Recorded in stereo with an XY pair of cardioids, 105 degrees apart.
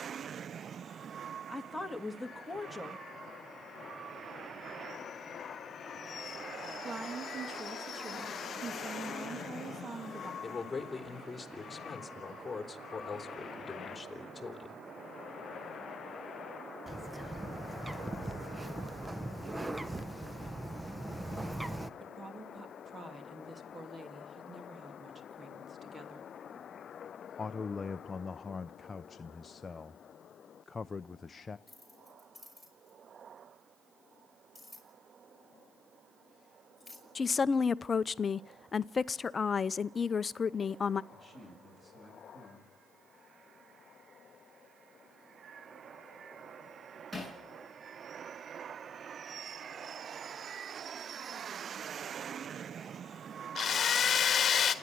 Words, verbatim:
I thought it was the cordial. Flying from tree to tree, he sang a melancholy song of the doctor. It will greatly increase the expense of our courts, or else greatly diminish their utility. The proper pride and this poor lady had never had much acquaintance together. Otto lay upon the hard couch in his cell, covered with a shack. She suddenly approached me and fixed her eyes in eager scrutiny on my...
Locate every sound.
1.5 s a woman speaking: 5° left, 1.9 m
6.8 s a woman speaking: 35° right, 1.7 m
10.4 s a man speaking: 15° left, 3.5 m
16.9 s a bird: 15° right, 0.8 m
22.0 s a woman speaking: 30° right, 2.5 m
27.4 s a man speaking: 25° left, 0.5 m
31.7 s keys jangling: 5° right, 6 m
37.1 s a woman speaking: 30° left, 0.7 m
41.1 s a man speaking: 15° right, 8 m
47.1 s hammering: 20° right, 8.5 m
53.5 s a drill: 45° left, 1.6 m